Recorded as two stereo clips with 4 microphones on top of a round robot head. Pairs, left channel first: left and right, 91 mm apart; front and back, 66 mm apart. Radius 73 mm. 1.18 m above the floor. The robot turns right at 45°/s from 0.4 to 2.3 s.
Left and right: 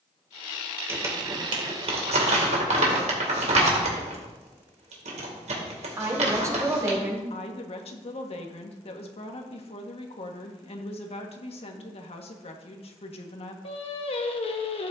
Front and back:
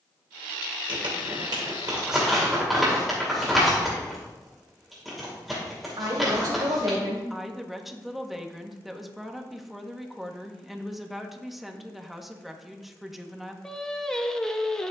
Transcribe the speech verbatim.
I, the wretched little vagrant, I, the wretched little vagrant that was brought up before the recorder and was about to be sent to the house of refuge for juvenile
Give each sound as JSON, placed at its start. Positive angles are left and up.
{"t": 0.9, "sound": "crumpling", "azimuth_deg": -155, "distance_m": 2.0}
{"t": 6.0, "sound": "a woman speaking", "azimuth_deg": -145, "distance_m": 3.0}
{"t": 7.3, "sound": "a woman speaking", "azimuth_deg": 90, "distance_m": 1.4}
{"t": 13.6, "sound": "singing", "azimuth_deg": 80, "distance_m": 1.1}